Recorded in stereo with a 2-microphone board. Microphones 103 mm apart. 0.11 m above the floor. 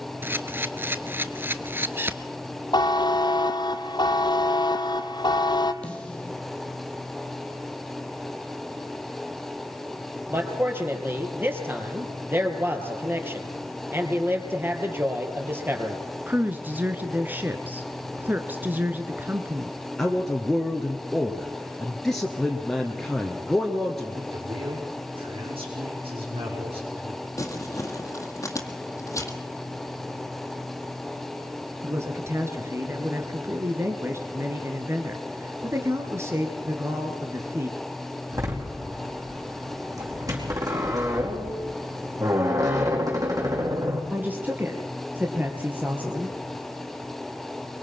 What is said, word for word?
But fortunately, this time, there was a connection, and we lived to have the joy of discovering. Crews deserted their ships. Clerks deserted the company. I want a world in order, a disciplined mankind going on to do the will transforms his members. It was a catastrophe that would have completely vanquished many an inventor, but they dealt with saved the gall of defeat. I just took it, said Patsy saucily.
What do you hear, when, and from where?
0.2 s a camera shutter: 20° right (ahead or behind), 0.8 m
2.7 s a buzzer: 45° left (ahead or behind), 1.0 m
5.8 s a snare drum: 15° left (ahead or behind), 3.5 m
10.3 s a man speaking: 20° right (ahead or behind), 3 m
16.3 s a woman speaking: 20° right (ahead or behind), 1.1 m
20.0 s a man speaking: 5° left (ahead or behind), 1.6 m
24.3 s a man speaking: 70° right (ahead or behind), 6 m
27.4 s crumpling: 30° left (ahead or behind), 2.0 m
31.8 s a man speaking: 30° right (ahead or behind), 2.0 m
38.3 s a door slam: 35° right (ahead or behind), 4.5 m
44.1 s a woman speaking: 20° right (ahead or behind), 2.5 m